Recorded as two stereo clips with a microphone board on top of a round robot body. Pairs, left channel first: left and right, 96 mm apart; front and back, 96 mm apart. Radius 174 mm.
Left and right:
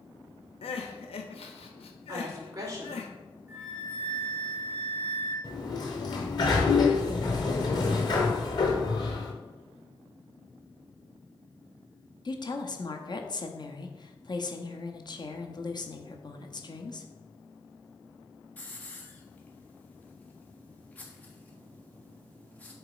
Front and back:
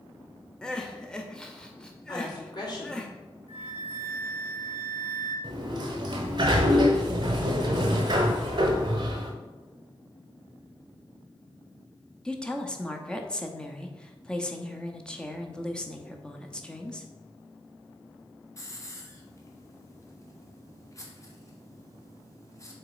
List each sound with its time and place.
0.6 s crying: 85° left, 0.6 m
2.1 s a woman speaking: 40° right, 2 m
3.5 s a flute: 20° right, 3 m
5.4 s a sliding door: 135° left, 0.8 m
12.2 s a woman speaking: 80° left, 1.1 m
18.6 s a hiss: 25° left, 1.5 m